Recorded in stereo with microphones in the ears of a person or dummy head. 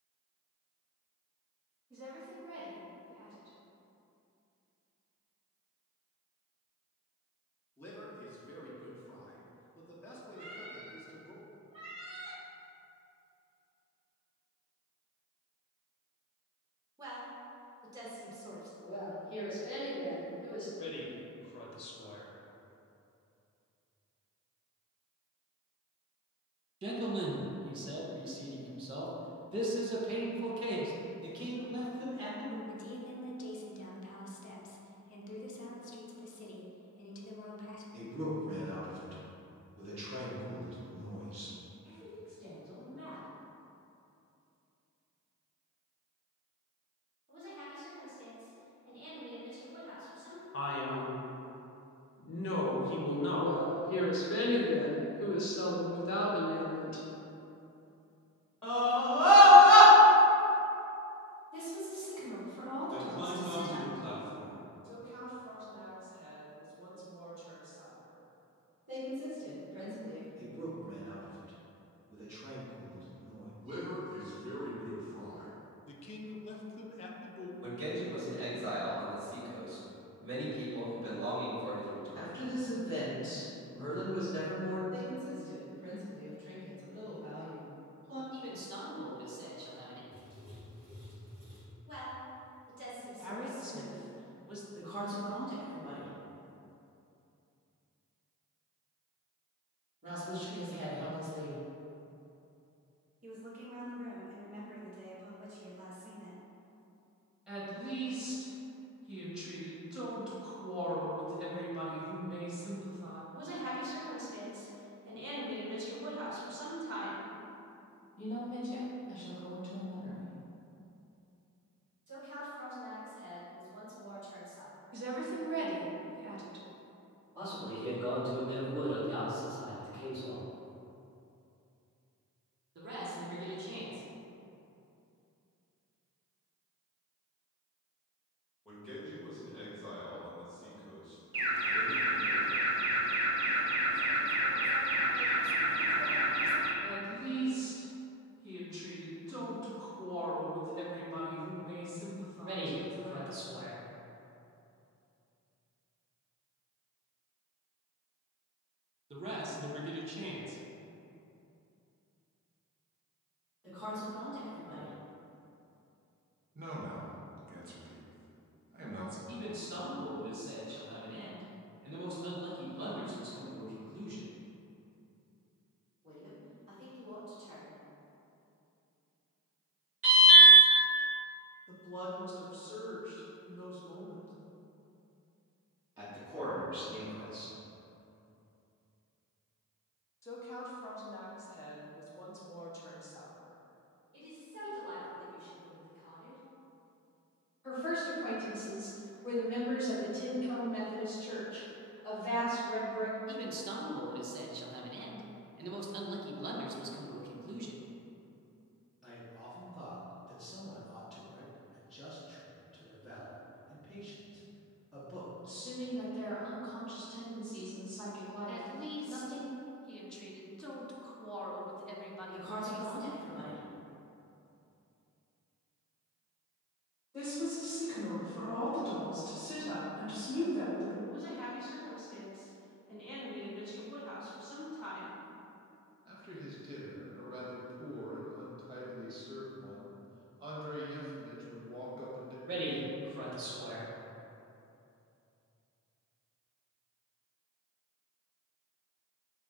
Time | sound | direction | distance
1.9 | a woman speaking | 20° right (ahead or behind) | 1.0 m
7.8 | a man speaking | 10° left (ahead or behind) | 0.7 m
10.3 | a cat meowing | 30° right (ahead or behind) | 0.5 m
17.0 | a woman speaking | 20° right (ahead or behind) | 0.8 m
18.8 | a woman speaking | 25° left (ahead or behind) | 1.3 m
20.8 | a man speaking | 35° left (ahead or behind) | 1.0 m
26.8 | a man speaking | 30° right (ahead or behind) | 0.5 m
31.2 | a man speaking | 25° right (ahead or behind) | 0.9 m
32.6 | a woman speaking | 45° left (ahead or behind) | 0.6 m
37.9 | a man speaking | 35° right (ahead or behind) | 1.0 m
41.7 | a woman speaking | centre (ahead or behind) | 1.5 m
47.3 | a woman speaking | 35° right (ahead or behind) | 1.8 m
50.5 | a man speaking | 55° left (ahead or behind) | 0.7 m
53.3 | a woman speaking | 65° left (ahead or behind) | 0.6 m
58.6 | a scream | 5° left (ahead or behind) | 1.6 m
61.5 | a woman speaking | 25° right (ahead or behind) | 1.7 m
62.9 | a man speaking | centre (ahead or behind) | 1.0 m
64.8 | a woman speaking | 45° right (ahead or behind) | 1.1 m
68.9 | a woman speaking | 40° right (ahead or behind) | 1.5 m
70.3 | a man speaking | 15° right (ahead or behind) | 1.5 m
73.6 | a man speaking | 25° right (ahead or behind) | 1.3 m
75.9 | a man speaking | 35° left (ahead or behind) | 0.5 m
77.6 | a man speaking | 70° right (ahead or behind) | 1.2 m
82.2 | a woman speaking | 20° left (ahead or behind) | 1.4 m
84.9 | a woman speaking | 40° right (ahead or behind) | 1.9 m
88.3 | a man speaking | 55° right (ahead or behind) | 1.1 m
90.1 | writing | 20° right (ahead or behind) | 1.8 m
91.9 | a woman speaking | 25° right (ahead or behind) | 1.7 m
93.2 | a woman speaking | 5° right (ahead or behind) | 0.5 m
94.8 | a woman speaking | 5° right (ahead or behind) | 1.6 m
100.0 | a woman speaking | 35° right (ahead or behind) | 1.3 m
103.2 | a woman speaking | 40° right (ahead or behind) | 0.8 m
107.5 | a woman speaking | 5° right (ahead or behind) | 1.0 m
113.3 | a woman speaking | 65° right (ahead or behind) | 1.2 m
118.2 | a woman speaking | 40° left (ahead or behind) | 1.0 m
122.1 | a woman speaking | 40° right (ahead or behind) | 1.7 m
124.9 | a woman speaking | 55° right (ahead or behind) | 0.7 m
127.3 | a man speaking | 15° right (ahead or behind) | 1.8 m
132.8 | a man speaking | 50° right (ahead or behind) | 1.1 m
138.7 | a man speaking | centre (ahead or behind) | 1.8 m
141.3 | an alarm | 65° right (ahead or behind) | 0.5 m
146.8 | a woman speaking | 20° right (ahead or behind) | 1.7 m
152.4 | a man speaking | 70° right (ahead or behind) | 1.0 m
159.1 | a man speaking | 35° right (ahead or behind) | 0.5 m
163.6 | a woman speaking | 5° right (ahead or behind) | 1.7 m
166.6 | a man speaking | 45° right (ahead or behind) | 0.7 m
169.3 | a man speaking | 50° right (ahead or behind) | 0.8 m
176.0 | a woman speaking | 30° right (ahead or behind) | 1.6 m
180.0 | an alarm | 35° right (ahead or behind) | 1.5 m
181.7 | a woman speaking | 10° left (ahead or behind) | 0.7 m
186.0 | a man speaking | 20° right (ahead or behind) | 1.7 m
190.2 | a woman speaking | 15° left (ahead or behind) | 0.5 m
194.1 | a woman speaking | 30° right (ahead or behind) | 1.8 m
197.6 | a woman speaking | 10° left (ahead or behind) | 1.5 m
203.3 | a man speaking | 50° right (ahead or behind) | 0.5 m
209.0 | a man speaking | centre (ahead or behind) | 0.7 m
215.4 | a woman speaking | 5° left (ahead or behind) | 1.7 m
218.5 | a woman speaking | centre (ahead or behind) | 0.6 m
222.3 | a woman speaking | 5° right (ahead or behind) | 1.8 m
227.1 | a woman speaking | 5° left (ahead or behind) | 1.6 m
231.1 | a woman speaking | 5° left (ahead or behind) | 1.4 m
236.1 | a man speaking | 30° right (ahead or behind) | 1.0 m
242.5 | a man speaking | 50° right (ahead or behind) | 1.3 m